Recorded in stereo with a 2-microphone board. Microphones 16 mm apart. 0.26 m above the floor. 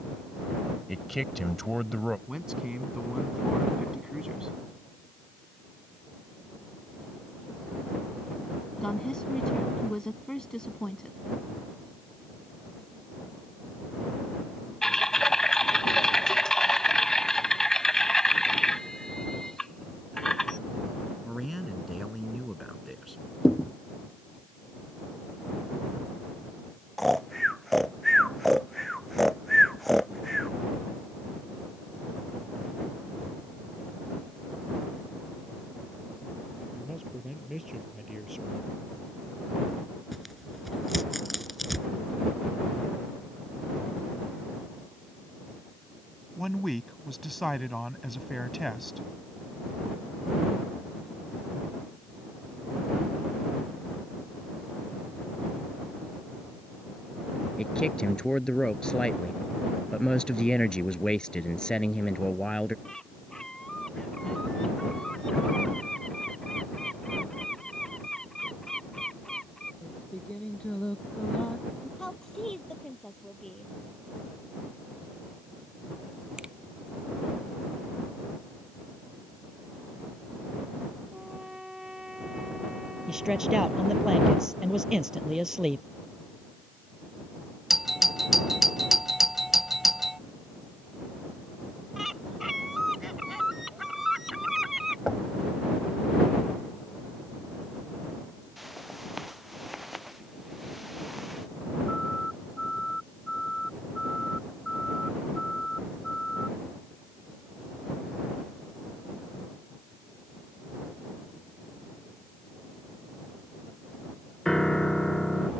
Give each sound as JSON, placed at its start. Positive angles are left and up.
{"t": 0.9, "sound": "a man speaking", "side_deg": 5}
{"t": 2.3, "sound": "a man speaking", "side_deg": -45}
{"t": 8.8, "sound": "a woman speaking", "side_deg": 55}
{"t": 14.8, "sound": "typing on a keyboard", "side_deg": 40}
{"t": 21.2, "sound": "a man speaking", "side_deg": -5}
{"t": 23.4, "sound": "a thud", "side_deg": 65}
{"t": 27.0, "sound": "snoring", "side_deg": 5}
{"t": 36.7, "sound": "a man speaking", "side_deg": -20}
{"t": 40.1, "sound": "tearing paper", "side_deg": -5}
{"t": 46.4, "sound": "a man speaking", "side_deg": 5}
{"t": 57.6, "sound": "a man speaking", "side_deg": 60}
{"t": 62.9, "sound": "a bird", "side_deg": 50}
{"t": 69.8, "sound": "singing", "side_deg": 80}
{"t": 72.0, "sound": "a woman speaking", "side_deg": 45}
{"t": 76.4, "sound": "a finger snap", "side_deg": -60}
{"t": 81.1, "sound": "a trumpet", "side_deg": -40}
{"t": 83.1, "sound": "a man speaking", "side_deg": -40}
{"t": 87.7, "sound": "a doorbell", "side_deg": -20}
{"t": 92.0, "sound": "a bird", "side_deg": -20}
{"t": 95.1, "sound": "knocking", "side_deg": -10}
{"t": 98.6, "sound": "a whoosh", "side_deg": -10}
{"t": 101.9, "sound": "a siren", "side_deg": 25}
{"t": 114.5, "sound": "a piano", "side_deg": 40}